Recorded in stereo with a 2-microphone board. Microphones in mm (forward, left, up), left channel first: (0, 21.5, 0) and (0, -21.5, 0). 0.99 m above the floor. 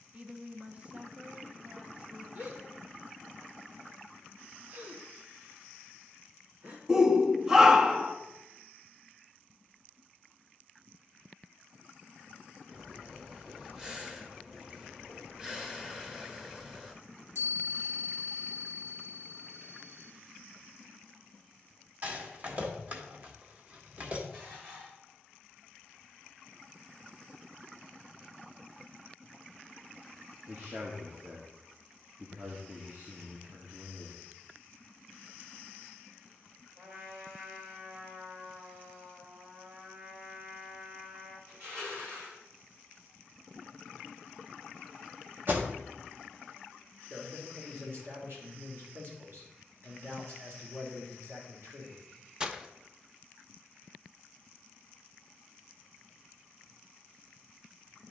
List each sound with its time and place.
0.1 s a woman speaking: 30° right (ahead or behind), 0.8 m
2.4 s a gasp: 45° right (ahead or behind), 1.9 m
6.9 s a shout: 15° right (ahead or behind), 0.9 m
12.7 s breathing: 20° right (ahead or behind), 1.0 m
17.1 s a chime: 80° right, 3 m
22.0 s a rattle: 35° right (ahead or behind), 1.7 m
24.3 s dishes clattering: 45° right (ahead or behind), 4.5 m
30.5 s a man speaking: 55° right (ahead or behind), 1.4 m
36.8 s a trumpet: 85° right, 4.5 m
41.5 s crushing: 55° right (ahead or behind), 5 m
45.5 s an alarm: 50° right (ahead or behind), 1.5 m
47.1 s a man speaking: 70° right (ahead or behind), 2.5 m
52.4 s breaking glass: 15° right (ahead or behind), 0.6 m